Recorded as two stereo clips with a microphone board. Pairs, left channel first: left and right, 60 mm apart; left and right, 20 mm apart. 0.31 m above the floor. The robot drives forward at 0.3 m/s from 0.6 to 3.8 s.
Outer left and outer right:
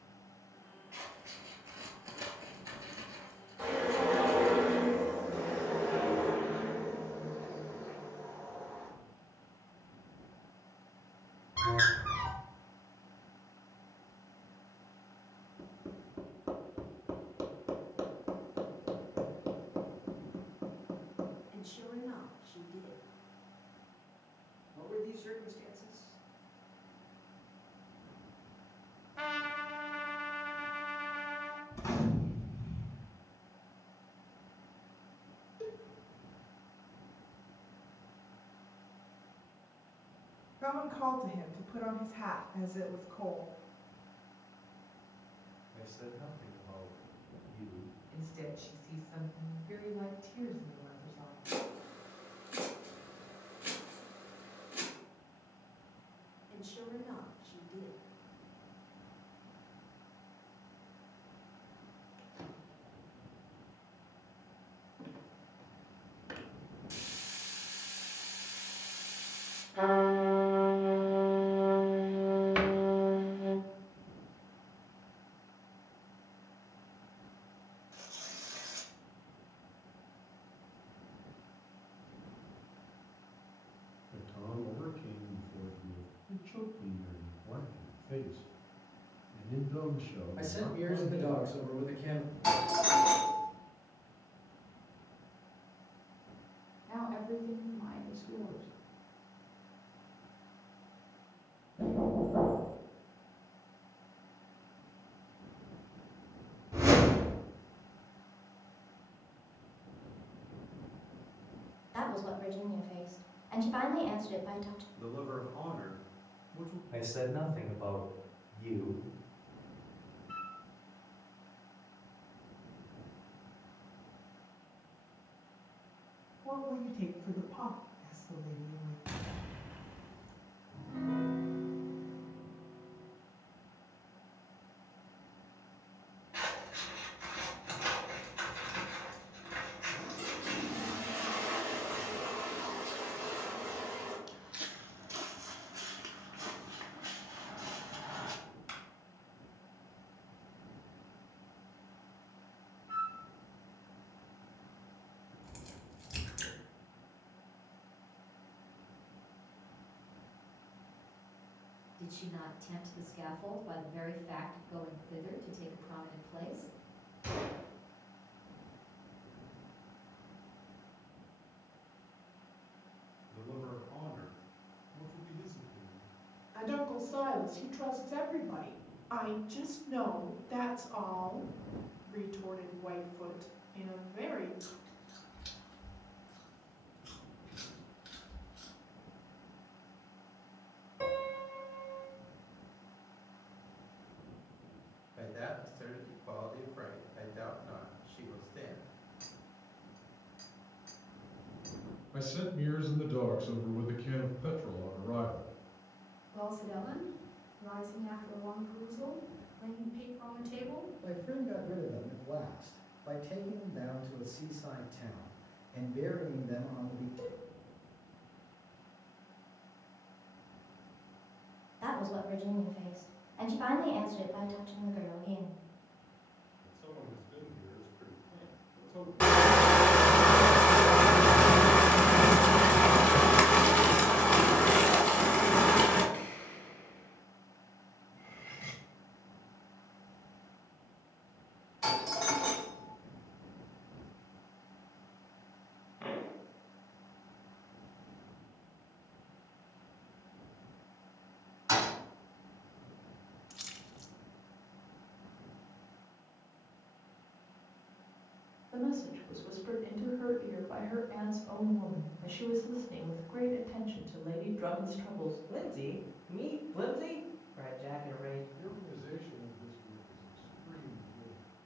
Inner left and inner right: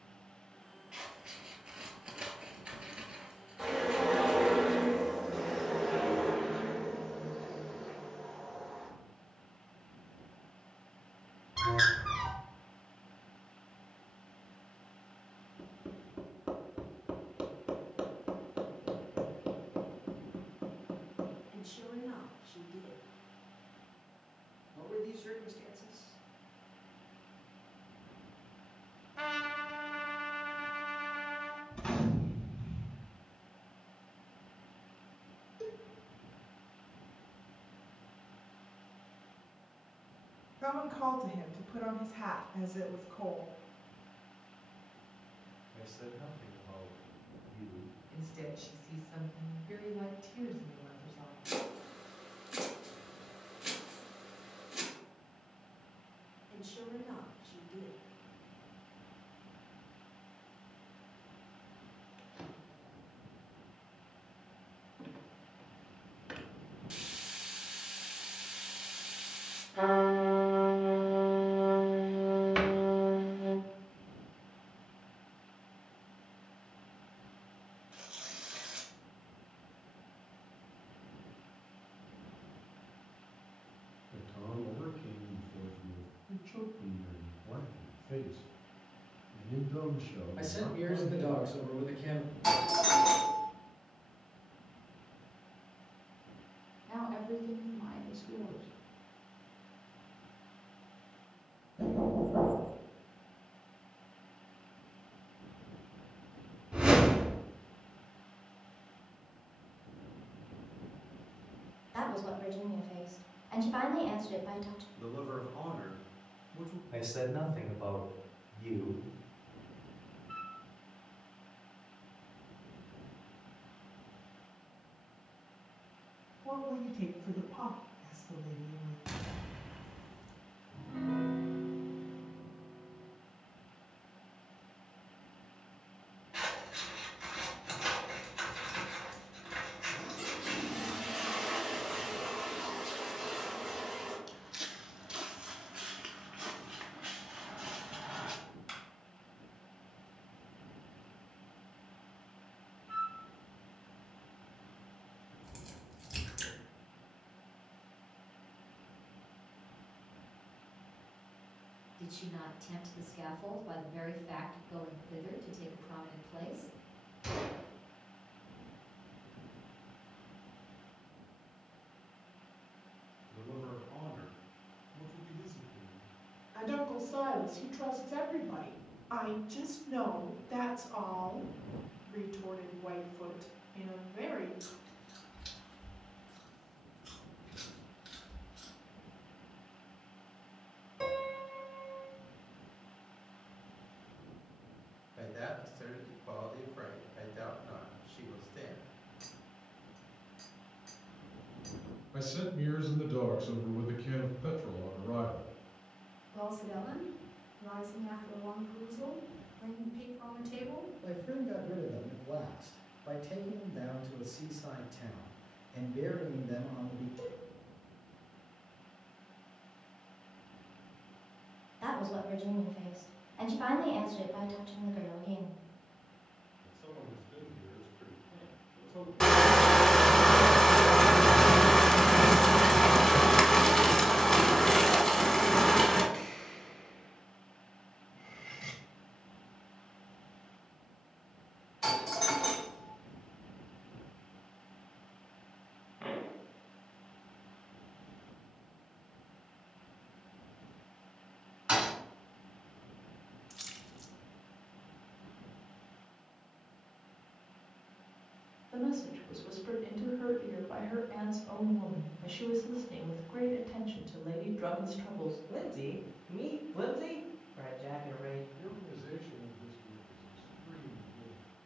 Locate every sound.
0.9 s scissors: 50° right (ahead or behind), 1.1 m; by 4.6 s 80° right, 0.9 m
3.6 s a whoosh: 20° right (ahead or behind), 1.6 m
5.3 s a whoosh: 30° left (ahead or behind), 1.8 m
11.6 s a bird: 30° right (ahead or behind), 1.1 m
15.6 s hammering: 70° right (ahead or behind), 0.7 m
21.5 s a woman speaking: 5° right (ahead or behind), 1.8 m
24.8 s a man speaking: 50° right (ahead or behind), 1.7 m
29.2 s a trumpet: 10° right (ahead or behind), 0.7 m
31.7 s a gunshot: 55° left (ahead or behind), 0.6 m
35.6 s a cowbell: 20° left (ahead or behind), 0.6 m
40.6 s a woman speaking: 25° left (ahead or behind), 1.7 m
45.7 s a man speaking: 45° right (ahead or behind), 2 m
48.1 s a woman speaking: 40° right (ahead or behind), 2 m
51.5 s chopping: 30° right (ahead or behind), 1.0 m
56.5 s a woman speaking: centre (ahead or behind), 1.4 m
62.2 s a drawer: 70° right (ahead or behind), 0.6 m
66.9 s frying: 55° right (ahead or behind), 0.7 m
69.7 s a trumpet: 20° right (ahead or behind), 0.9 m
72.5 s a cupboard door: 15° right (ahead or behind), 0.6 m
77.9 s tearing paper: 65° right (ahead or behind), 0.6 m
84.1 s a man speaking: 15° left (ahead or behind), 1.3 m
90.4 s a man speaking: 45° right (ahead or behind), 1.9 m
92.4 s a doorbell: 10° left (ahead or behind), 1.7 m
96.9 s a woman speaking: 25° left (ahead or behind), 1.8 m
101.8 s knocking: 30° left (ahead or behind), 1.4 m
106.7 s a whoosh: 70° right (ahead or behind), 0.7 m
111.9 s a woman speaking: centre (ahead or behind), 1.1 m
115.0 s a man speaking: 30° right (ahead or behind), 1.0 m
116.9 s a man speaking: 50° right (ahead or behind), 1.7 m
120.3 s a flute: 5° left (ahead or behind), 0.5 m
126.4 s a woman speaking: 20° left (ahead or behind), 1.3 m
129.1 s an explosion: 25° right (ahead or behind), 0.5 m
130.7 s a piano: 55° right (ahead or behind), 1.9 m
136.3 s scissors: 30° right (ahead or behind), 1.7 m
140.0 s a toilet flushing: 40° right (ahead or behind), 1.7 m
144.3 s footsteps: 5° right (ahead or behind), 0.6 m; by 148.4 s 65° right (ahead or behind), 2 m
148.7 s a clap: 15° left (ahead or behind), 1.8 m
152.9 s a flute: 25° right (ahead or behind), 1.9 m
155.4 s a crack: 5° right (ahead or behind), 1.0 m
162.0 s a woman speaking: 30° right (ahead or behind), 1.8 m
167.2 s a gunshot: 30° right (ahead or behind), 1.2 m
173.3 s a man speaking: 5° left (ahead or behind), 1.4 m
176.5 s a woman speaking: 5° right (ahead or behind), 1.4 m
179.1 s a woman speaking: 5° left (ahead or behind), 1.2 m
184.6 s chewing: 5° right (ahead or behind), 1.9 m
191.0 s a piano: 30° right (ahead or behind), 0.7 m
195.2 s a man speaking: 25° right (ahead or behind), 1.0 m
199.2 s a clink: 25° left (ahead or behind), 0.8 m
202.1 s a man speaking: 20° left (ahead or behind), 1.1 m
206.3 s a woman speaking: 15° right (ahead or behind), 1.5 m
211.0 s a man speaking: 20° right (ahead or behind), 0.9 m
217.2 s a cowbell: 15° left (ahead or behind), 2 m
221.8 s a woman speaking: 35° right (ahead or behind), 2 m
226.6 s a man speaking: 10° right (ahead or behind), 1.8 m
229.2 s crushing: 25° left (ahead or behind), 0.7 m
236.1 s an explosion: 30° left (ahead or behind), 0.6 m
238.2 s cutlery clinking: 35° left (ahead or behind), 0.7 m
241.8 s a doorbell: 5° left (ahead or behind), 1.4 m
246.0 s a pop: 25° left (ahead or behind), 0.8 m
251.7 s a thud: 65° right (ahead or behind), 0.9 m
253.5 s a splash: centre (ahead or behind), 0.5 m
258.7 s a woman speaking: 40° right (ahead or behind), 1.4 m
265.5 s a man speaking: centre (ahead or behind), 1.4 m
268.6 s a man speaking: 20° right (ahead or behind), 1.4 m